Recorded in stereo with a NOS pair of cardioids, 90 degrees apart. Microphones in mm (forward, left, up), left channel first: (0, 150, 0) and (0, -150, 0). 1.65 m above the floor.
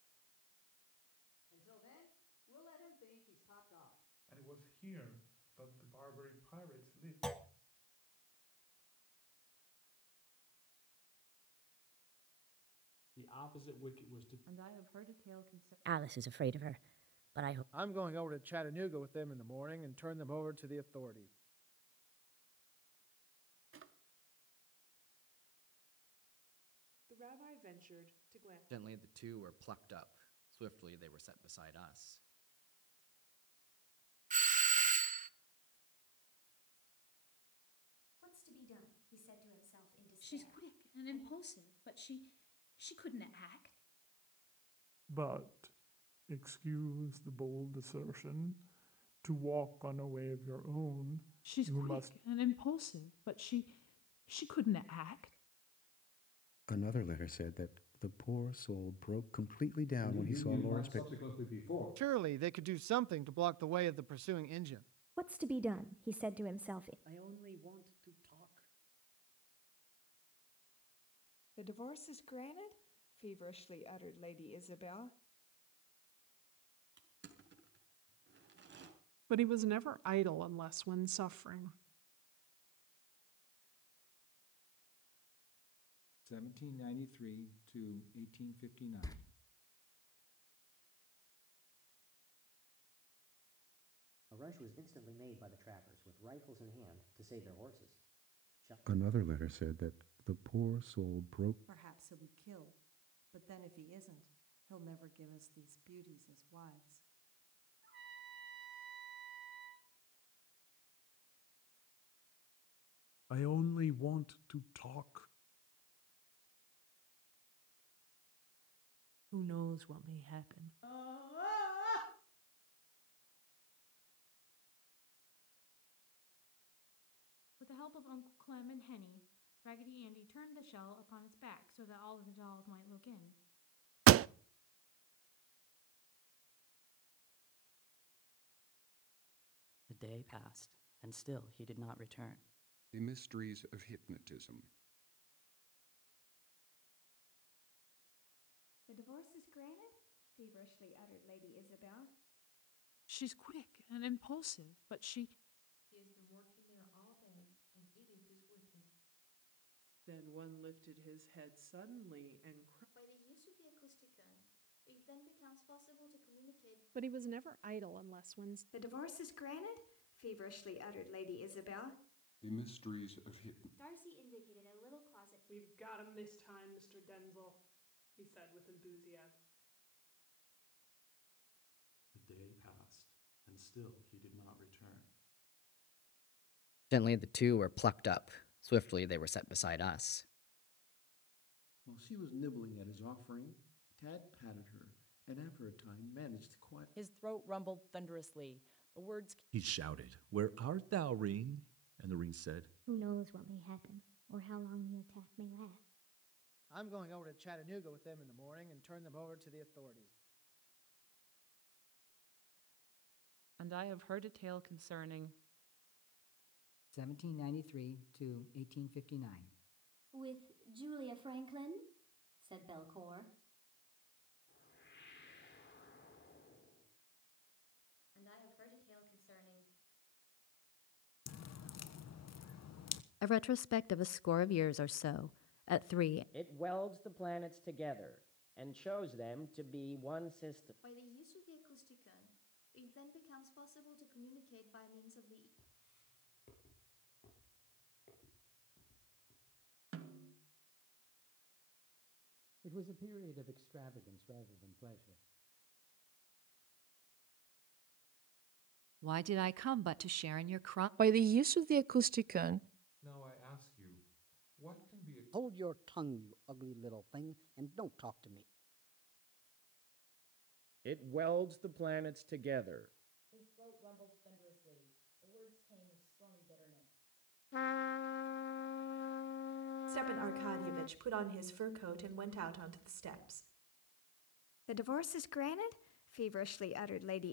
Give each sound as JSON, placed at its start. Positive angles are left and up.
{"t": 1.5, "sound": "a woman speaking", "azimuth_deg": 60, "distance_m": 5.5}
{"t": 4.3, "sound": "a man speaking", "azimuth_deg": 5, "distance_m": 9.5}
{"t": 7.2, "sound": "a clunk", "azimuth_deg": 0, "distance_m": 1.8}
{"t": 13.2, "sound": "a man speaking", "azimuth_deg": 20, "distance_m": 6.0}
{"t": 14.5, "sound": "a woman speaking", "azimuth_deg": -60, "distance_m": 2.0}
{"t": 15.8, "sound": "a woman speaking", "azimuth_deg": -35, "distance_m": 0.6}
{"t": 17.7, "sound": "a man speaking", "azimuth_deg": -5, "distance_m": 0.9}
{"t": 23.7, "sound": "a drawer", "azimuth_deg": -45, "distance_m": 2.5}
{"t": 27.1, "sound": "a woman speaking", "azimuth_deg": -25, "distance_m": 4.0}
{"t": 28.7, "sound": "a man speaking", "azimuth_deg": -55, "distance_m": 1.3}
{"t": 34.3, "sound": "a doorbell", "azimuth_deg": -25, "distance_m": 1.1}
{"t": 38.2, "sound": "a woman speaking", "azimuth_deg": 55, "distance_m": 9.0}
{"t": 40.2, "sound": "a woman speaking", "azimuth_deg": 35, "distance_m": 3.5}
{"t": 45.1, "sound": "a woman speaking", "azimuth_deg": -10, "distance_m": 1.9}
{"t": 51.5, "sound": "a woman speaking", "azimuth_deg": 60, "distance_m": 1.0}
{"t": 56.7, "sound": "a man speaking", "azimuth_deg": 30, "distance_m": 1.2}
{"t": 60.0, "sound": "a man speaking", "azimuth_deg": 35, "distance_m": 5.0}
{"t": 62.0, "sound": "a man speaking", "azimuth_deg": -65, "distance_m": 0.7}
{"t": 65.2, "sound": "a woman speaking", "azimuth_deg": -5, "distance_m": 1.2}
{"t": 67.0, "sound": "a man speaking", "azimuth_deg": -30, "distance_m": 3.5}
{"t": 71.6, "sound": "a woman speaking", "azimuth_deg": 20, "distance_m": 2.0}
{"t": 77.0, "sound": "crushing", "azimuth_deg": -40, "distance_m": 5.5}
{"t": 79.3, "sound": "a woman speaking", "azimuth_deg": -70, "distance_m": 1.0}
{"t": 86.3, "sound": "a man speaking", "azimuth_deg": 45, "distance_m": 2.0}
{"t": 89.0, "sound": "a door slam", "azimuth_deg": 10, "distance_m": 3.0}
{"t": 94.3, "sound": "a man speaking", "azimuth_deg": -10, "distance_m": 3.5}
{"t": 98.9, "sound": "a man speaking", "azimuth_deg": -40, "distance_m": 0.7}
{"t": 101.7, "sound": "a woman speaking", "azimuth_deg": -65, "distance_m": 2.5}
{"t": 107.8, "sound": "a trumpet", "azimuth_deg": -40, "distance_m": 8.5}
{"t": 113.3, "sound": "a man speaking", "azimuth_deg": 60, "distance_m": 1.0}
{"t": 119.3, "sound": "a woman speaking", "azimuth_deg": -50, "distance_m": 1.4}
{"t": 120.8, "sound": "a scream", "azimuth_deg": 35, "distance_m": 5.5}
{"t": 127.6, "sound": "a woman speaking", "azimuth_deg": 60, "distance_m": 3.0}
{"t": 134.1, "sound": "a pop", "azimuth_deg": -50, "distance_m": 0.5}
{"t": 139.9, "sound": "a man speaking", "azimuth_deg": 0, "distance_m": 1.1}
{"t": 142.9, "sound": "a man speaking", "azimuth_deg": -30, "distance_m": 0.9}
{"t": 148.9, "sound": "a woman speaking", "azimuth_deg": 70, "distance_m": 3.0}
{"t": 153.1, "sound": "a woman speaking", "azimuth_deg": 55, "distance_m": 0.7}
{"t": 155.9, "sound": "a woman speaking", "azimuth_deg": 50, "distance_m": 7.5}
{"t": 160.1, "sound": "a woman speaking", "azimuth_deg": -40, "distance_m": 3.5}
{"t": 162.9, "sound": "a woman speaking", "azimuth_deg": 40, "distance_m": 7.0}
{"t": 166.9, "sound": "a woman speaking", "azimuth_deg": -30, "distance_m": 0.7}
{"t": 168.7, "sound": "a woman speaking", "azimuth_deg": 55, "distance_m": 4.0}
{"t": 172.4, "sound": "a man speaking", "azimuth_deg": 20, "distance_m": 4.5}
{"t": 173.8, "sound": "a woman speaking", "azimuth_deg": 5, "distance_m": 7.0}
{"t": 175.5, "sound": "a woman speaking", "azimuth_deg": 5, "distance_m": 6.5}
{"t": 182.1, "sound": "a man speaking", "azimuth_deg": 60, "distance_m": 5.5}
{"t": 186.9, "sound": "a man speaking", "azimuth_deg": 35, "distance_m": 0.5}
{"t": 191.9, "sound": "a man speaking", "azimuth_deg": 50, "distance_m": 3.0}
{"t": 197.0, "sound": "a woman speaking", "azimuth_deg": 0, "distance_m": 1.0}
{"t": 199.5, "sound": "a man speaking", "azimuth_deg": -55, "distance_m": 1.1}
{"t": 202.9, "sound": "a woman speaking", "azimuth_deg": -45, "distance_m": 1.3}
{"t": 206.7, "sound": "a man speaking", "azimuth_deg": 0, "distance_m": 1.7}
{"t": 213.6, "sound": "a woman speaking", "azimuth_deg": -55, "distance_m": 1.0}
{"t": 216.9, "sound": "a man speaking", "azimuth_deg": 60, "distance_m": 1.5}
{"t": 220.1, "sound": "a woman speaking", "azimuth_deg": -15, "distance_m": 5.5}
{"t": 224.5, "sound": "a whoosh", "azimuth_deg": 35, "distance_m": 6.5}
{"t": 228.2, "sound": "a woman speaking", "azimuth_deg": 40, "distance_m": 7.5}
{"t": 231.3, "sound": "dripping", "azimuth_deg": 60, "distance_m": 1.4}
{"t": 233.2, "sound": "a woman speaking", "azimuth_deg": 60, "distance_m": 0.7}
{"t": 236.3, "sound": "a man speaking", "azimuth_deg": 5, "distance_m": 1.5}
{"t": 240.8, "sound": "a woman speaking", "azimuth_deg": 45, "distance_m": 5.0}
{"t": 245.6, "sound": "footsteps", "azimuth_deg": 35, "distance_m": 9.5}
{"t": 249.9, "sound": "a snare drum", "azimuth_deg": -45, "distance_m": 3.5}
{"t": 252.6, "sound": "a man speaking", "azimuth_deg": -15, "distance_m": 1.9}
{"t": 259.0, "sound": "a woman speaking", "azimuth_deg": -55, "distance_m": 0.9}
{"t": 261.0, "sound": "a woman speaking", "azimuth_deg": -30, "distance_m": 0.5}
{"t": 263.0, "sound": "a man speaking", "azimuth_deg": 5, "distance_m": 7.5}
{"t": 265.3, "sound": "a man speaking", "azimuth_deg": -15, "distance_m": 0.6}
{"t": 270.9, "sound": "a man speaking", "azimuth_deg": -35, "distance_m": 0.7}
{"t": 273.3, "sound": "a woman speaking", "azimuth_deg": -20, "distance_m": 8.0}
{"t": 277.5, "sound": "a trumpet", "azimuth_deg": 40, "distance_m": 0.6}
{"t": 279.9, "sound": "a woman speaking", "azimuth_deg": -60, "distance_m": 5.5}
{"t": 284.7, "sound": "a woman speaking", "azimuth_deg": 55, "distance_m": 1.1}